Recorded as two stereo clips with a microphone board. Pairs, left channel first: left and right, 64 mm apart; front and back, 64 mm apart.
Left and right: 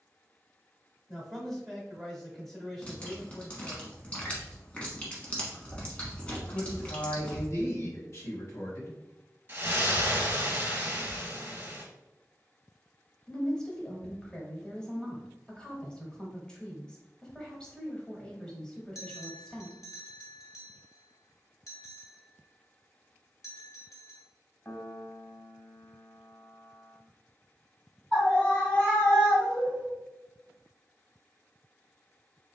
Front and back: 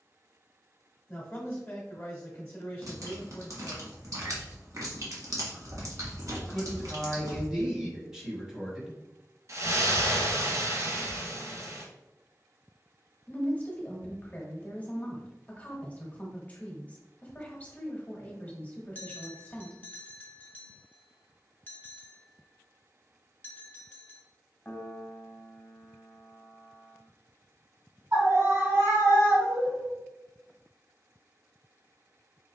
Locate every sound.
1.1 s a man speaking: 15° left, 1.0 m
2.8 s dripping: 160° left, 1.1 m
6.5 s a man speaking: 105° left, 1.5 m
9.5 s a splash: 150° right, 1.1 m
13.3 s a woman speaking: 25° left, 1.0 m
18.9 s a bell: 65° left, 0.8 m
24.6 s a piano: 55° left, 0.8 m
28.1 s a scream: 150° left, 1.4 m